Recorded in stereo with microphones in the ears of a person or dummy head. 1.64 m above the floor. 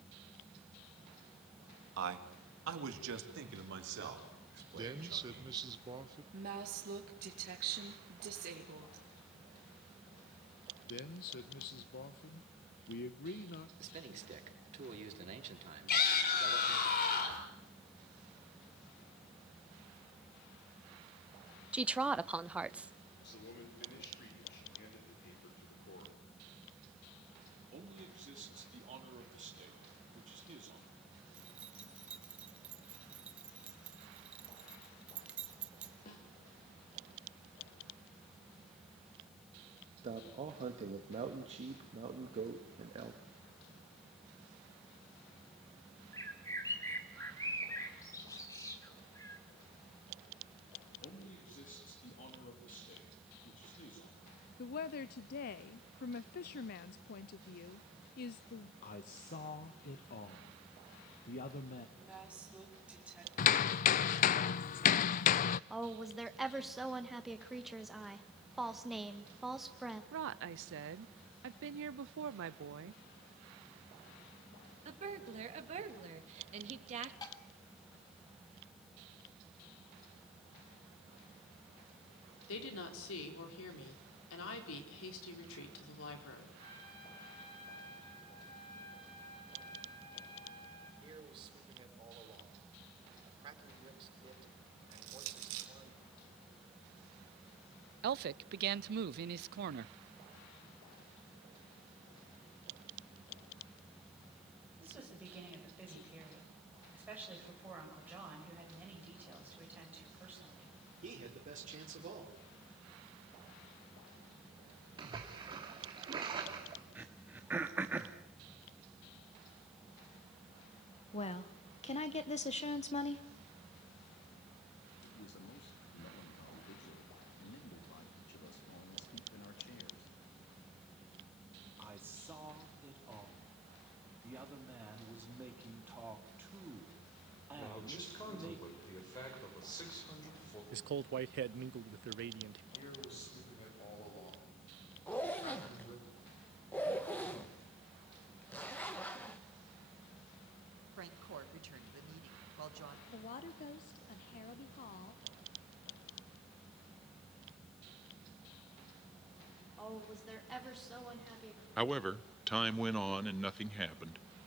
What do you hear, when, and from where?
2.0 s a man speaking: 75° right (ahead or behind), 2.5 m; by 5.5 s 50° right (ahead or behind), 6 m
4.7 s a man speaking: 20° right (ahead or behind), 1.4 m
6.3 s a woman speaking: 50° right (ahead or behind), 2.5 m
10.9 s a man speaking: 55° left (ahead or behind), 1.2 m
13.8 s a man speaking: 40° right (ahead or behind), 4.5 m
15.9 s a shout: 55° left (ahead or behind), 7 m
21.7 s a woman speaking: 10° right (ahead or behind), 0.7 m
23.2 s a man speaking: 55° left (ahead or behind), 6.5 m
27.7 s a man speaking: 40° right (ahead or behind), 4 m
31.3 s keys jangling: 5° right (ahead or behind), 0.6 m
36.0 s a snare drum: 40° left (ahead or behind), 3.5 m
40.0 s a man speaking: 35° right (ahead or behind), 1.9 m
46.1 s a bird: 15° left (ahead or behind), 1.3 m
51.0 s a man speaking: 40° left (ahead or behind), 3.5 m
54.6 s a woman speaking: 45° left (ahead or behind), 0.5 m
58.8 s a man speaking: 45° left (ahead or behind), 1.5 m
62.0 s a woman speaking: 10° right (ahead or behind), 5 m
63.4 s hammering: 45° left (ahead or behind), 0.5 m
65.7 s a woman speaking: 5° right (ahead or behind), 1.8 m
70.1 s a woman speaking: 70° right (ahead or behind), 0.7 m
74.8 s a woman speaking: 35° right (ahead or behind), 3 m
77.2 s dishes clattering: 20° left (ahead or behind), 2 m
82.5 s a woman speaking: 80° left, 4.5 m
86.6 s a trumpet: 25° left (ahead or behind), 6.5 m
91.0 s a man speaking: 25° right (ahead or behind), 5 m
94.9 s crushing: 75° right (ahead or behind), 3.5 m
98.0 s a man speaking: 50° right (ahead or behind), 0.7 m
104.8 s a woman speaking: 10° right (ahead or behind), 7.5 m
111.0 s a man speaking: 40° right (ahead or behind), 5.5 m
115.0 s a splash: 25° right (ahead or behind), 3 m
117.0 s throat clearing: 10° right (ahead or behind), 1.6 m
121.1 s a woman speaking: 30° left (ahead or behind), 1.3 m
125.0 s a man speaking: 55° left (ahead or behind), 2.5 m
131.8 s a man speaking: 15° right (ahead or behind), 3.5 m
137.6 s a man speaking: 20° left (ahead or behind), 6.5 m
140.7 s a man speaking: 50° right (ahead or behind), 0.5 m
142.7 s a man speaking: 30° left (ahead or behind), 9 m
145.1 s a zipper: 5° left (ahead or behind), 1.5 m
151.0 s a woman speaking: 75° right (ahead or behind), 1.9 m
153.1 s a woman speaking: 40° left (ahead or behind), 1.1 m
159.8 s a woman speaking: 5° right (ahead or behind), 5 m
161.8 s a man speaking: 5° left (ahead or behind), 0.7 m